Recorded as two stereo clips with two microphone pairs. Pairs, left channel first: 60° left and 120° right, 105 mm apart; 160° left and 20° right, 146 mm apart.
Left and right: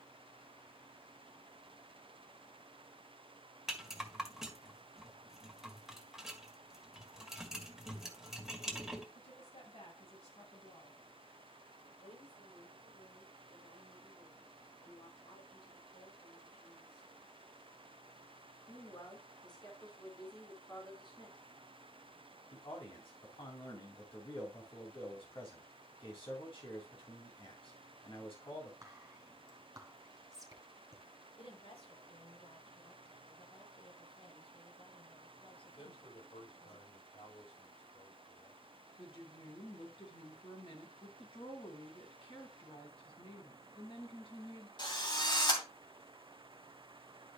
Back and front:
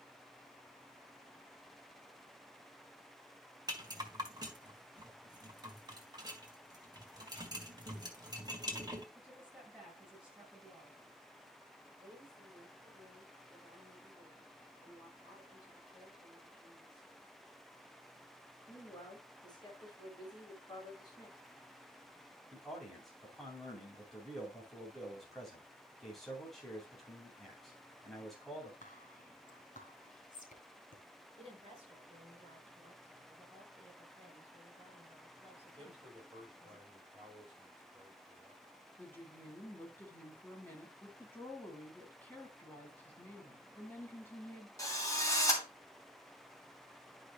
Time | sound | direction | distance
3.7 | a rattle | 40° right | 1.6 m
9.2 | a woman speaking | 65° left | 6 m
12.0 | a woman speaking | 40° left | 6.5 m
18.7 | a woman speaking | 100° left | 3.5 m
22.5 | a man speaking | 75° left | 3 m
28.8 | whispering | straight behind | 2.5 m
31.4 | a woman speaking | 35° left | 4 m
35.8 | a man speaking | 45° left | 7 m
39.0 | a woman speaking | 85° left | 3.5 m
44.8 | a drill | 95° left | 2.5 m